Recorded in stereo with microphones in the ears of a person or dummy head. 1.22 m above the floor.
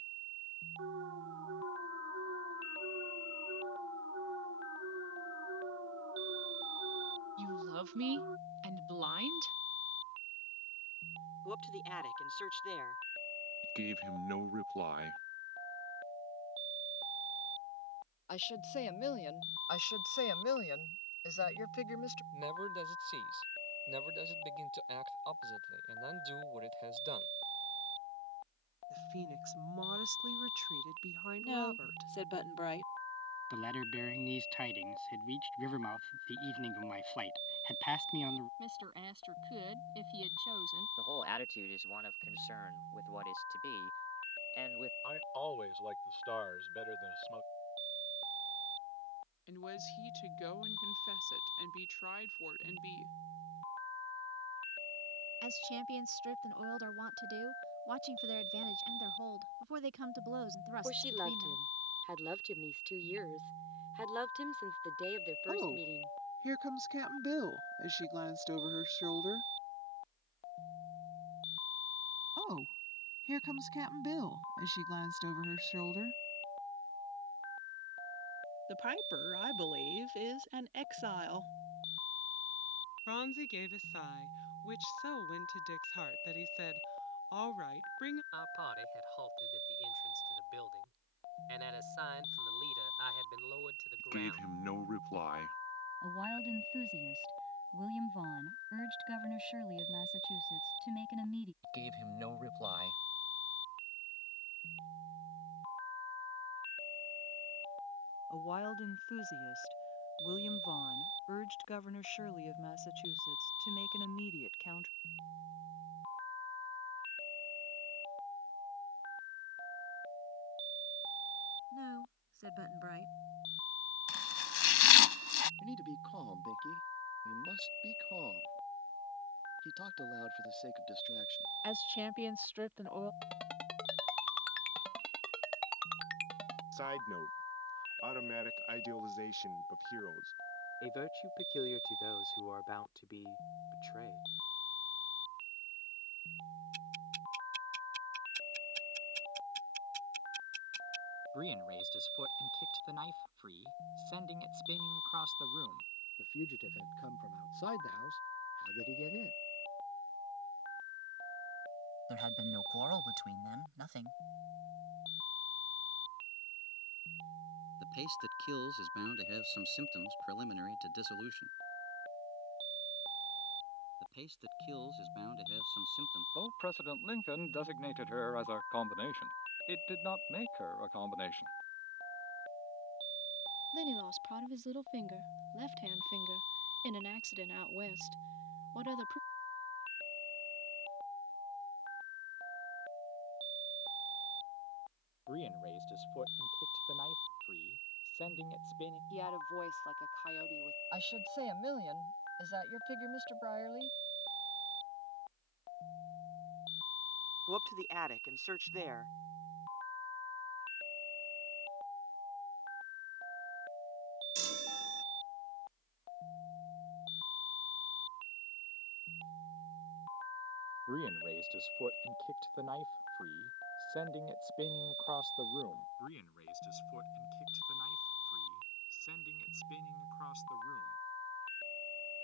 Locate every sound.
0.8 s an alarm: 70° right (ahead or behind)
7.4 s a woman speaking: 70° right (ahead or behind)
11.4 s a man speaking: 5° left (ahead or behind)
13.6 s a man speaking: 50° right (ahead or behind)
18.3 s a woman speaking: 40° left (ahead or behind)
19.7 s a woman speaking: 55° left (ahead or behind)
22.3 s a man speaking: 30° right (ahead or behind)
28.9 s a woman speaking: 75° right (ahead or behind)
31.4 s a woman speaking: 30° left (ahead or behind)
33.5 s a man speaking: 10° left (ahead or behind)
38.6 s a woman speaking: 25° right (ahead or behind)
41.0 s a man speaking: 15° left (ahead or behind)
45.0 s a man speaking: 5° left (ahead or behind)
49.5 s a woman speaking: 65° left (ahead or behind)
55.4 s a woman speaking: 75° right (ahead or behind)
60.8 s a woman speaking: 10° right (ahead or behind)
65.5 s a woman speaking: 20° right (ahead or behind)
72.4 s a woman speaking: 20° right (ahead or behind)
78.7 s a woman speaking: 40° right (ahead or behind)
83.1 s a woman speaking: 55° left (ahead or behind)
88.3 s a man speaking: 80° right
94.0 s a man speaking: 50° left (ahead or behind)
96.0 s a woman speaking: 5° right (ahead or behind)
101.6 s a man speaking: 20° right (ahead or behind)
108.3 s a woman speaking: 35° left (ahead or behind)
121.7 s a woman speaking: 60° right (ahead or behind)
124.1 s chopping: 75° left (ahead or behind)
125.6 s a man speaking: 5° left (ahead or behind)
131.6 s a woman speaking: 10° right (ahead or behind)
133.2 s a ringtone: 5° left (ahead or behind)
136.7 s a man speaking: 20° right (ahead or behind)
140.8 s a man speaking: 20° left (ahead or behind)
146.7 s ticking: 50° right (ahead or behind)
151.3 s a man speaking: 20° right (ahead or behind)
156.2 s a man speaking: 60° left (ahead or behind)
162.1 s a man speaking: 70° right (ahead or behind)
167.8 s a man speaking: 55° right (ahead or behind)
174.0 s a man speaking: 30° right (ahead or behind)
176.3 s a man speaking: 10° left (ahead or behind)
183.7 s a woman speaking: 40° right (ahead or behind)
195.3 s a man speaking: 30° left (ahead or behind)
199.1 s a woman speaking: 35° left (ahead or behind)
200.9 s a woman speaking: 25° right (ahead or behind)
207.5 s a man speaking: 15° right (ahead or behind)
214.3 s a chime: 60° right (ahead or behind)
220.9 s a man speaking: 20° right (ahead or behind)
226.0 s a man speaking: 65° left (ahead or behind)